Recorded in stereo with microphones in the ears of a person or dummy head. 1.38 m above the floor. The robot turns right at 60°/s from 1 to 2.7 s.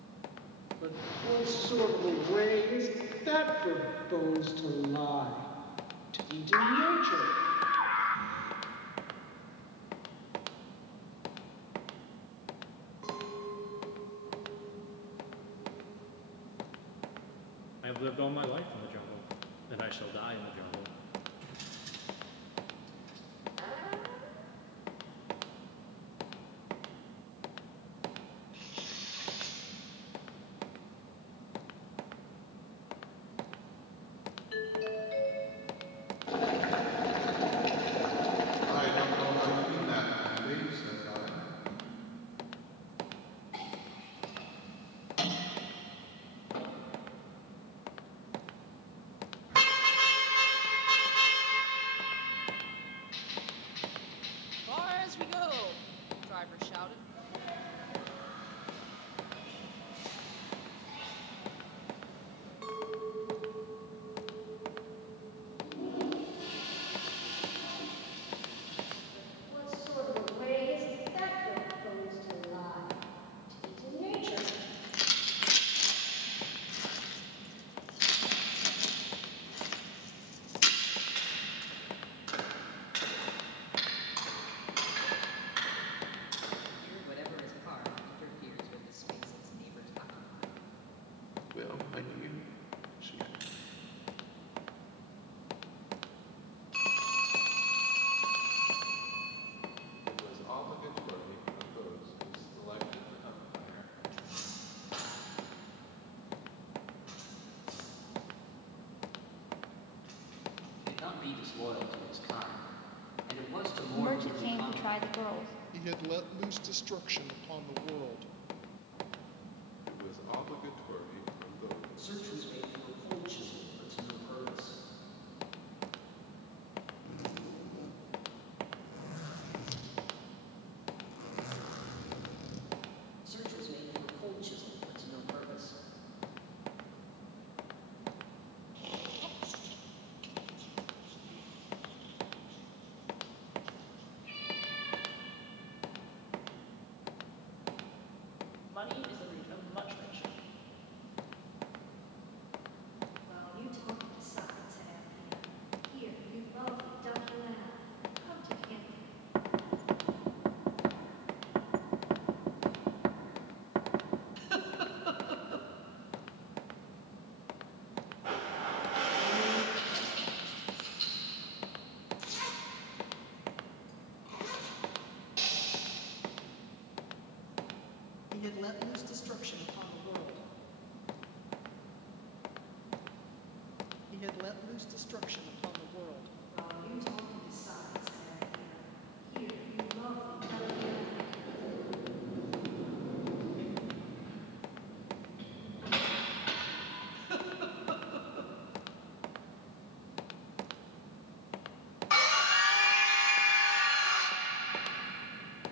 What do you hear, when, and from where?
0.8 s a woman speaking: 70° right, 2.5 m; by 7.3 s 30° left, 2.5 m
6.5 s a scream: 60° left (ahead or behind), 0.5 m
13.0 s a clink: 20° right (ahead or behind), 2.5 m
17.8 s a man speaking: 50° left (ahead or behind), 0.5 m
21.4 s a drawer: 55° right (ahead or behind), 1.9 m
23.6 s a squeak: 25° right (ahead or behind), 0.7 m
28.5 s tearing paper: 5° right (ahead or behind), 2 m
34.5 s a doorbell: 65° left (ahead or behind), 2 m
36.3 s boiling: 20° left (ahead or behind), 1.0 m
38.7 s a man speaking: 25° left (ahead or behind), 5.5 m
41.7 s dishes clattering: 50° left (ahead or behind), 4.5 m
43.5 s a clink: 70° left (ahead or behind), 2.5 m
49.5 s a car horn: 70° right (ahead or behind), 4.5 m
53.1 s a gunshot: 50° left (ahead or behind), 1.9 m
54.7 s a woman speaking: 65° right (ahead or behind), 0.5 m
57.1 s a sneeze: 55° right (ahead or behind), 7.5 m
62.6 s a clink: 10° right (ahead or behind), 0.6 m
65.6 s a toilet flushing: 30° left (ahead or behind), 1.1 m
69.1 s a woman speaking: 30° left (ahead or behind), 5 m
74.4 s a rattle: 65° left (ahead or behind), 0.8 m
81.2 s chopping: 65° right (ahead or behind), 4.5 m
86.8 s a man speaking: 70° left (ahead or behind), 1.7 m
91.5 s a man speaking: 15° left (ahead or behind), 1.8 m
93.4 s a dropped coin: 70° right (ahead or behind), 5 m
96.7 s a phone ringing: centre (ahead or behind), 1.5 m
100.1 s a man speaking: 30° left (ahead or behind), 2.0 m
104.1 s a cupboard door: 10° right (ahead or behind), 3.5 m
110.8 s a man speaking: 15° left (ahead or behind), 3 m
113.9 s a woman speaking: 20° left (ahead or behind), 0.8 m
115.7 s a woman speaking: 45° right (ahead or behind), 0.8 m
119.9 s a man speaking: 50° left (ahead or behind), 1.1 m
122.0 s a man speaking: 50° left (ahead or behind), 5 m
127.0 s a zipper: 80° left, 1.1 m
133.2 s a man speaking: 40° right (ahead or behind), 3.5 m
138.8 s footsteps: 15° right (ahead or behind), 1.8 m; by 144.1 s 40° right (ahead or behind), 2.5 m
144.2 s a cat meowing: 35° left (ahead or behind), 4 m
148.7 s a woman speaking: 5° left (ahead or behind), 2.5 m
153.3 s a woman speaking: 45° right (ahead or behind), 4.5 m
159.3 s knocking: 35° right (ahead or behind), 0.6 m
164.4 s laughter: 75° right (ahead or behind), 1.8 m
168.2 s a blender: 35° right (ahead or behind), 1.5 m
169.7 s keys jangling: 35° left (ahead or behind), 6 m
172.2 s a zipper: 75° left (ahead or behind), 2.0 m
175.4 s frying: 20° right (ahead or behind), 0.8 m
178.3 s a woman speaking: 70° left (ahead or behind), 1.7 m
184.1 s a woman speaking: 15° right (ahead or behind), 1.0 m
186.5 s a woman speaking: 15° right (ahead or behind), 6 m
190.4 s a sliding door: 5° left (ahead or behind), 4.5 m
197.2 s laughter: 60° right (ahead or behind), 2.5 m
202.1 s a scream: 60° left (ahead or behind), 0.9 m